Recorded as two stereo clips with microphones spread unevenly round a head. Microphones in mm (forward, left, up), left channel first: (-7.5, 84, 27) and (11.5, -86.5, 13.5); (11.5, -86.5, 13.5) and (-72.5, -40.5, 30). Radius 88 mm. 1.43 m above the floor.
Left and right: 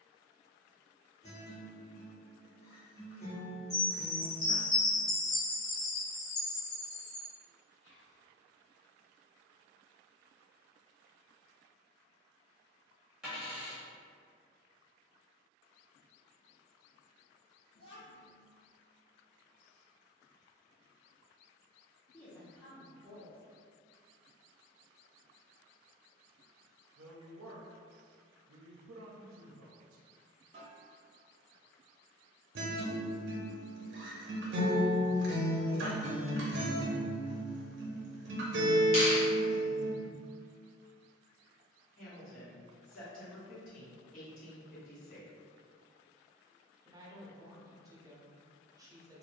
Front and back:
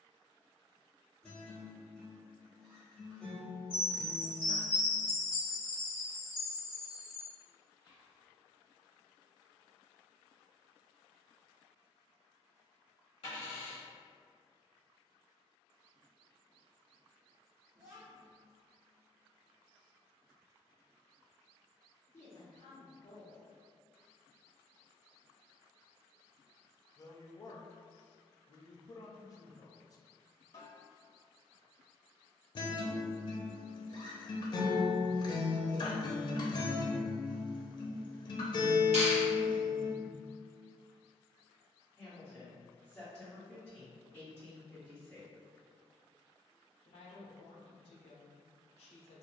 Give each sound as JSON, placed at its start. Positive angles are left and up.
{"t": 1.2, "sound": "a guitar", "azimuth_deg": 60, "distance_m": 1.2}
{"t": 3.7, "sound": "a chime", "azimuth_deg": 110, "distance_m": 1.2}
{"t": 7.8, "sound": "whispering", "azimuth_deg": 120, "distance_m": 1.8}
{"t": 13.2, "sound": "a dropped coin", "azimuth_deg": 5, "distance_m": 1.0}
{"t": 17.8, "sound": "a child speaking", "azimuth_deg": 120, "distance_m": 0.7}
{"t": 22.1, "sound": "a woman speaking", "azimuth_deg": 20, "distance_m": 0.7}
{"t": 27.0, "sound": "a woman speaking", "azimuth_deg": -85, "distance_m": 0.5}
{"t": 30.5, "sound": "a snare drum", "azimuth_deg": -65, "distance_m": 0.8}
{"t": 32.5, "sound": "a guitar", "azimuth_deg": -70, "distance_m": 0.6}
{"t": 38.9, "sound": "a finger snap", "azimuth_deg": 130, "distance_m": 1.2}
{"t": 42.0, "sound": "a woman speaking", "azimuth_deg": 50, "distance_m": 1.0}
{"t": 46.9, "sound": "a woman speaking", "azimuth_deg": -15, "distance_m": 0.6}